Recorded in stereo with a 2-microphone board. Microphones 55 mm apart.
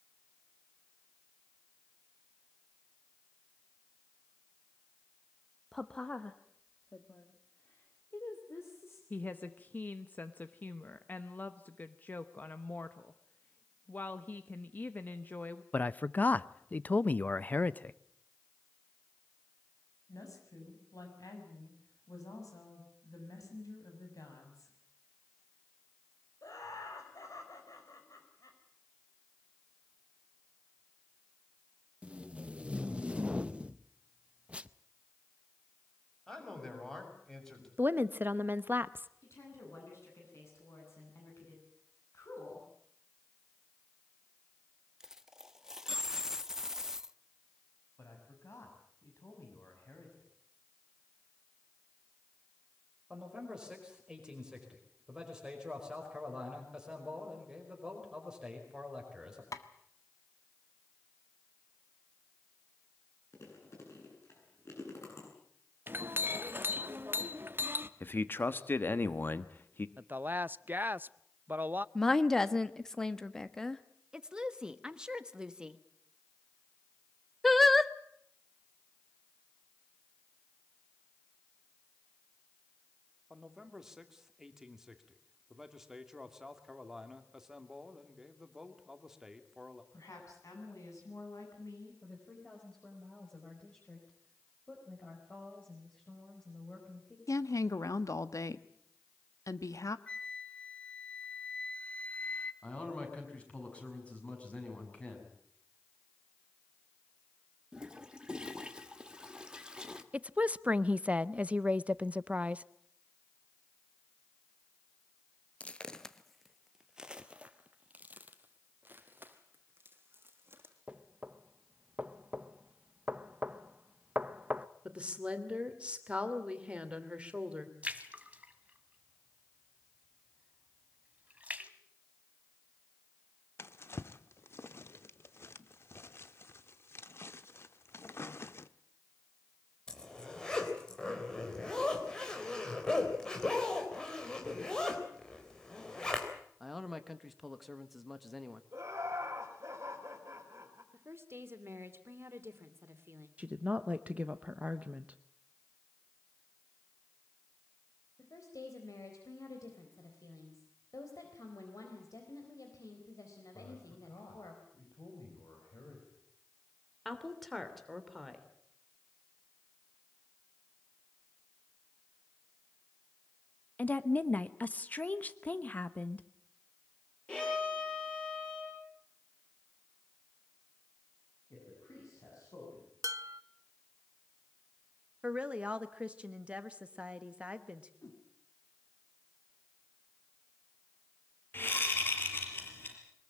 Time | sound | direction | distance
5.7 | a woman speaking | 5° left (ahead or behind) | 0.8 m
9.1 | a woman speaking | 35° left (ahead or behind) | 1.0 m
15.7 | a man speaking | 30° left (ahead or behind) | 0.6 m
20.1 | a woman speaking | 85° left | 7 m
26.4 | laughter | 80° left | 5.5 m
32.0 | tape being pulled | 20° right (ahead or behind) | 0.6 m
36.3 | a man speaking | 10° left (ahead or behind) | 6.5 m
37.8 | a woman speaking | 35° right (ahead or behind) | 0.9 m
39.2 | a woman speaking | 55° left (ahead or behind) | 10 m
45.0 | a dropped coin | 10° right (ahead or behind) | 0.5 m
48.0 | a man speaking | 55° left (ahead or behind) | 5 m
53.1 | a man speaking | 15° right (ahead or behind) | 5 m
59.5 | tapping | 75° left (ahead or behind) | 1.5 m
63.3 | chewing | 60° left (ahead or behind) | 9.5 m
65.9 | a clink | 40° right (ahead or behind) | 1.0 m
68.0 | a man speaking | 40° left (ahead or behind) | 1.1 m
70.0 | a woman speaking | 35° right (ahead or behind) | 0.5 m
72.0 | a woman speaking | 10° left (ahead or behind) | 0.9 m
74.1 | a woman speaking | 15° right (ahead or behind) | 1.3 m
77.4 | singing | centre (ahead or behind) | 0.8 m
83.3 | a man speaking | 10° right (ahead or behind) | 2.5 m
89.9 | a woman speaking | 70° left (ahead or behind) | 9 m
92.0 | a woman speaking | 20° left (ahead or behind) | 5.5 m
97.3 | a woman speaking | 75° left (ahead or behind) | 1.0 m
100.1 | a flute | 20° left (ahead or behind) | 1.4 m
102.6 | a man speaking | 25° left (ahead or behind) | 6.5 m
107.7 | a toilet flushing | 15° right (ahead or behind) | 1.5 m
110.1 | a woman speaking | 20° right (ahead or behind) | 0.5 m
115.6 | footsteps | 25° left (ahead or behind) | 1.0 m
120.9 | knocking | 25° right (ahead or behind) | 0.8 m
124.8 | a woman speaking | 20° right (ahead or behind) | 2.5 m
127.8 | a splash | 25° right (ahead or behind) | 1.2 m
133.6 | a drawer | 50° left (ahead or behind) | 0.8 m
139.9 | a zipper | 15° left (ahead or behind) | 3.5 m
146.6 | a man speaking | centre (ahead or behind) | 1.3 m
148.7 | laughter | 50° right (ahead or behind) | 4 m
150.9 | a woman speaking | 45° right (ahead or behind) | 2.5 m
153.4 | a woman speaking | 25° right (ahead or behind) | 0.9 m
158.2 | a woman speaking | 80° left | 3.5 m
163.5 | a man speaking | 80° left | 5 m
167.1 | a woman speaking | centre (ahead or behind) | 3 m
173.8 | a woman speaking | 30° left (ahead or behind) | 1.1 m
177.3 | a violin | 20° left (ahead or behind) | 10 m
181.5 | a man speaking | 70° left (ahead or behind) | 8.5 m
183.0 | dishes clattering | 75° right (ahead or behind) | 0.9 m
185.2 | a woman speaking | 20° right (ahead or behind) | 1.6 m
188.0 | a whoosh | 55° left (ahead or behind) | 3.5 m
191.5 | a whoosh | 40° left (ahead or behind) | 5 m